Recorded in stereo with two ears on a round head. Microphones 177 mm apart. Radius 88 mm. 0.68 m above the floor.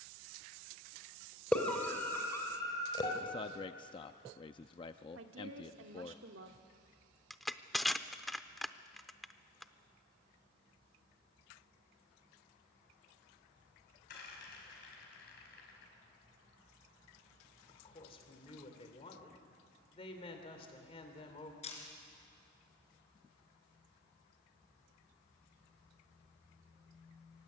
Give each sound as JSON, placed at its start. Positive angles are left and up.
{"t": 1.5, "sound": "a scream", "side_deg": 5, "distance_m": 3.0}
{"t": 3.2, "sound": "a man speaking", "side_deg": 25, "distance_m": 0.5}
{"t": 5.2, "sound": "a woman speaking", "side_deg": -70, "distance_m": 1.4}
{"t": 7.3, "sound": "crushing", "side_deg": 0, "distance_m": 0.5}
{"t": 14.1, "sound": "a rattle", "side_deg": 55, "distance_m": 4.5}
{"t": 17.7, "sound": "a woman speaking", "side_deg": 30, "distance_m": 3.0}
{"t": 21.6, "sound": "a camera shutter", "side_deg": 35, "distance_m": 4.5}